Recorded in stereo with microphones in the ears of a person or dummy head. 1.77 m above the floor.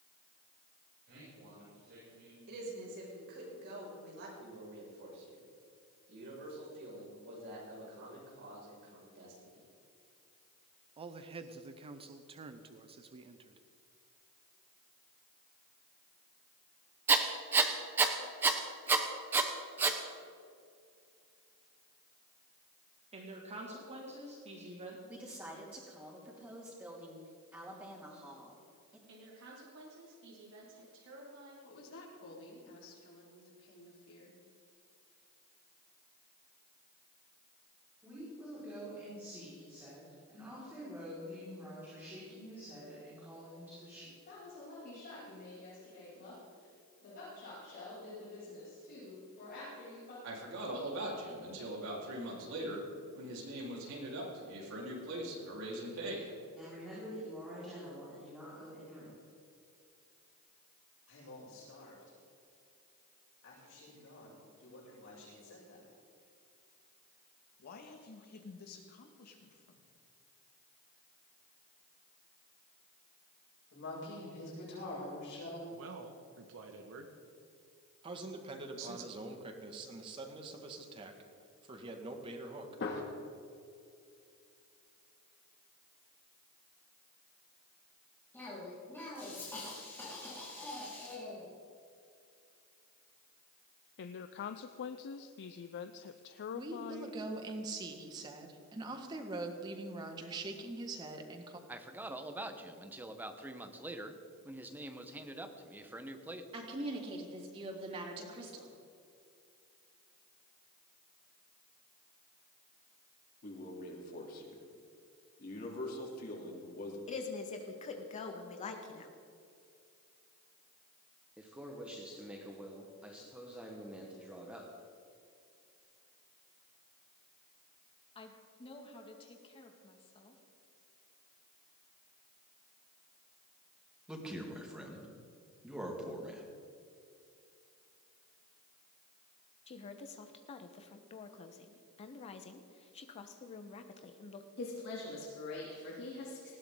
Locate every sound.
1.1 s a man speaking: 60° right (ahead or behind), 7.5 m
2.5 s a woman speaking: 60° right (ahead or behind), 6 m
4.4 s a man speaking: 65° right (ahead or behind), 6 m
11.0 s a man speaking: 30° right (ahead or behind), 0.7 m
17.1 s writing: 10° right (ahead or behind), 1.3 m
23.1 s a woman speaking: 35° right (ahead or behind), 2.5 m
25.1 s a woman speaking: 10° right (ahead or behind), 3 m
29.1 s a woman speaking: 70° right (ahead or behind), 2.5 m
31.6 s a woman speaking: 80° left, 4.5 m
38.0 s a woman speaking: 10° right (ahead or behind), 5 m
44.3 s a woman speaking: 55° left (ahead or behind), 6 m
50.2 s a man speaking: 80° right, 4 m
56.5 s a woman speaking: 5° right (ahead or behind), 5 m
61.1 s a man speaking: 75° left (ahead or behind), 7 m
67.6 s a man speaking: 55° left (ahead or behind), 1.8 m
73.7 s a woman speaking: 65° left (ahead or behind), 7 m
75.7 s a man speaking: 70° right (ahead or behind), 1.6 m
78.0 s a man speaking: 25° right (ahead or behind), 2 m
82.8 s a gunshot: 65° left (ahead or behind), 2.5 m
88.3 s a cough: 10° left (ahead or behind), 4.5 m
94.0 s a woman speaking: 65° left (ahead or behind), 0.7 m
96.5 s a woman speaking: 20° right (ahead or behind), 1.9 m
101.7 s a man speaking: 10° right (ahead or behind), 1.1 m
106.5 s a woman speaking: 30° right (ahead or behind), 3.5 m
113.4 s a man speaking: 50° left (ahead or behind), 3.5 m
117.1 s a woman speaking: 40° left (ahead or behind), 1.7 m
121.4 s a man speaking: 5° right (ahead or behind), 1.5 m
128.2 s a woman speaking: 30° left (ahead or behind), 2 m
134.1 s a man speaking: centre (ahead or behind), 2.5 m
139.7 s a woman speaking: 35° left (ahead or behind), 1.1 m
144.6 s a woman speaking: 65° left (ahead or behind), 3 m